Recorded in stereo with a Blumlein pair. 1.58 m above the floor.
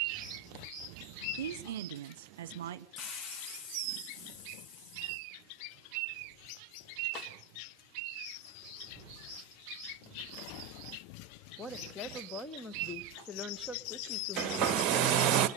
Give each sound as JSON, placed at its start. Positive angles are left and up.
{"t": 1.4, "sound": "a woman speaking", "azimuth_deg": -55, "distance_m": 1.1}
{"t": 3.0, "sound": "a hiss", "azimuth_deg": 25, "distance_m": 1.3}
{"t": 7.2, "sound": "a snare drum", "azimuth_deg": 25, "distance_m": 2.5}
{"t": 11.6, "sound": "a woman speaking", "azimuth_deg": 10, "distance_m": 1.4}
{"t": 14.4, "sound": "a hair dryer", "azimuth_deg": -35, "distance_m": 1.2}